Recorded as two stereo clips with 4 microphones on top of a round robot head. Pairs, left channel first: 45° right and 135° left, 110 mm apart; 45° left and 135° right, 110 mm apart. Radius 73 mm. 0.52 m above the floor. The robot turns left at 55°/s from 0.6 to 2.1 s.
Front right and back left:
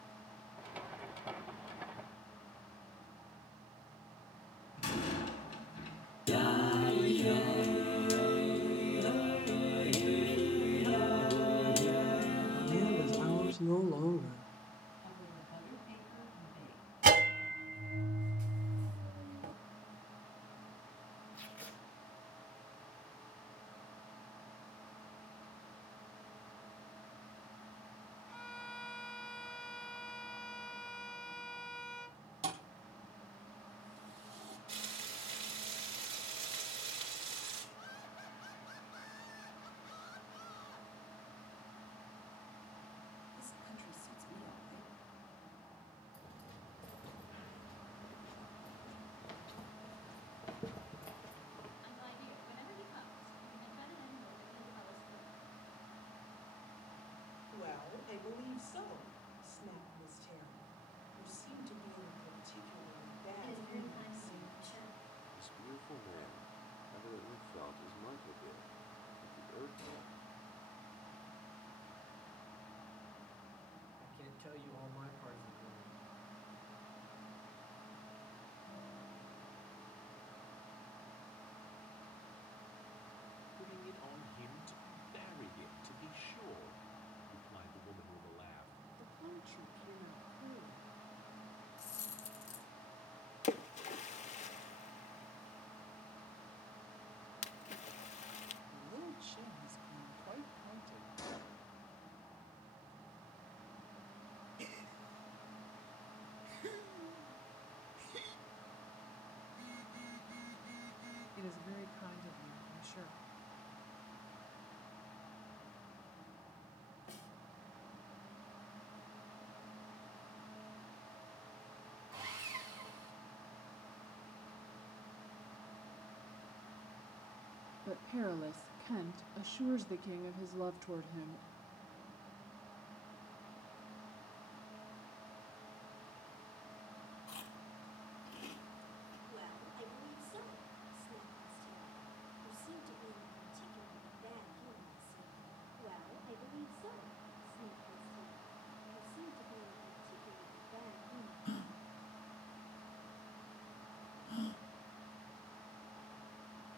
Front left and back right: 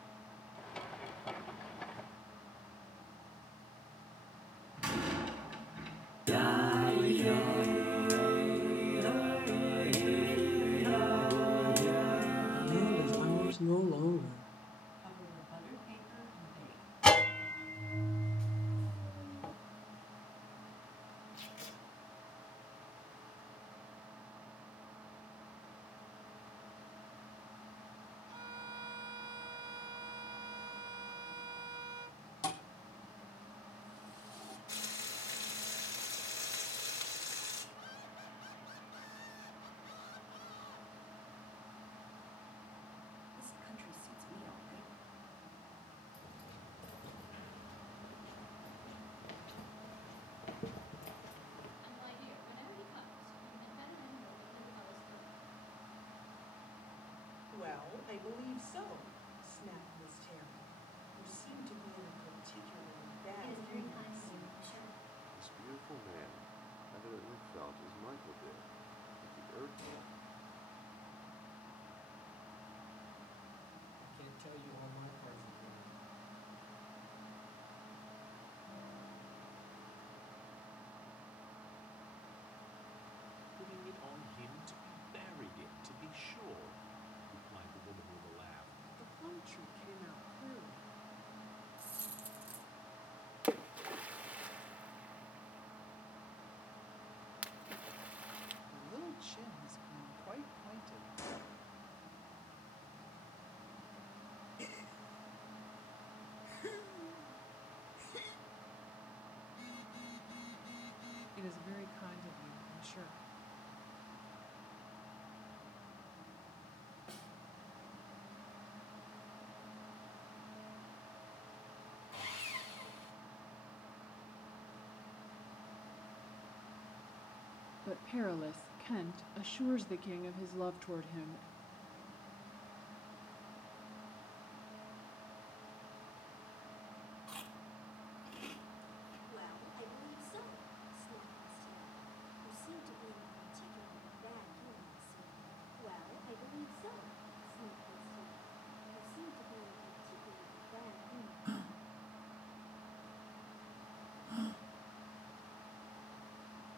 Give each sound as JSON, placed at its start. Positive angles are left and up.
{"t": 4.8, "sound": "a door slam", "azimuth_deg": -55, "distance_m": 4.5}
{"t": 6.3, "sound": "singing", "azimuth_deg": -65, "distance_m": 0.7}
{"t": 12.5, "sound": "a woman speaking", "azimuth_deg": 15, "distance_m": 1.6}
{"t": 15.0, "sound": "a woman speaking", "azimuth_deg": -50, "distance_m": 7.0}
{"t": 17.0, "sound": "a bell", "azimuth_deg": 125, "distance_m": 0.7}
{"t": 21.3, "sound": "tape being pulled", "azimuth_deg": 35, "distance_m": 8.5}
{"t": 28.3, "sound": "a violin", "azimuth_deg": -120, "distance_m": 1.2}
{"t": 32.4, "sound": "a thud", "azimuth_deg": 100, "distance_m": 3.5}
{"t": 34.7, "sound": "frying", "azimuth_deg": 95, "distance_m": 5.5}
{"t": 37.8, "sound": "laughter", "azimuth_deg": 5, "distance_m": 3.0}
{"t": 43.4, "sound": "a woman speaking", "azimuth_deg": -60, "distance_m": 2.5}
{"t": 46.1, "sound": "footsteps", "azimuth_deg": 0, "distance_m": 5.0}
{"t": 51.8, "sound": "a woman speaking", "azimuth_deg": -10, "distance_m": 8.0}
{"t": 57.5, "sound": "a woman speaking", "azimuth_deg": -35, "distance_m": 4.0}
{"t": 63.4, "sound": "a woman speaking", "azimuth_deg": -30, "distance_m": 5.5}
{"t": 65.3, "sound": "a man speaking", "azimuth_deg": -60, "distance_m": 1.1}
{"t": 69.8, "sound": "a gunshot", "azimuth_deg": 0, "distance_m": 10.0}
{"t": 74.0, "sound": "a man speaking", "azimuth_deg": 30, "distance_m": 4.5}
{"t": 78.7, "sound": "a guitar", "azimuth_deg": -10, "distance_m": 4.5}
{"t": 83.6, "sound": "a man speaking", "azimuth_deg": -50, "distance_m": 1.3}
{"t": 89.0, "sound": "a woman speaking", "azimuth_deg": 135, "distance_m": 2.5}
{"t": 91.8, "sound": "a dropped coin", "azimuth_deg": -60, "distance_m": 1.3}
{"t": 93.4, "sound": "a splash", "azimuth_deg": -60, "distance_m": 0.5}
{"t": 98.7, "sound": "a woman speaking", "azimuth_deg": 140, "distance_m": 1.2}
{"t": 101.2, "sound": "a gunshot", "azimuth_deg": -10, "distance_m": 0.9}
{"t": 104.6, "sound": "a gasp", "azimuth_deg": 115, "distance_m": 0.8}
{"t": 109.5, "sound": "a phone buzzing", "azimuth_deg": 65, "distance_m": 6.0}
{"t": 111.4, "sound": "a woman speaking", "azimuth_deg": -35, "distance_m": 0.8}
{"t": 117.1, "sound": "a snare drum", "azimuth_deg": -40, "distance_m": 2.0}
{"t": 122.1, "sound": "sawing", "azimuth_deg": 75, "distance_m": 3.0}
{"t": 127.8, "sound": "a woman speaking", "azimuth_deg": 115, "distance_m": 0.7}
{"t": 137.3, "sound": "chewing", "azimuth_deg": -40, "distance_m": 2.5}
{"t": 139.3, "sound": "a woman speaking", "azimuth_deg": 90, "distance_m": 5.0}
{"t": 145.8, "sound": "a woman speaking", "azimuth_deg": 100, "distance_m": 1.8}
{"t": 151.4, "sound": "a gasp", "azimuth_deg": -70, "distance_m": 3.0}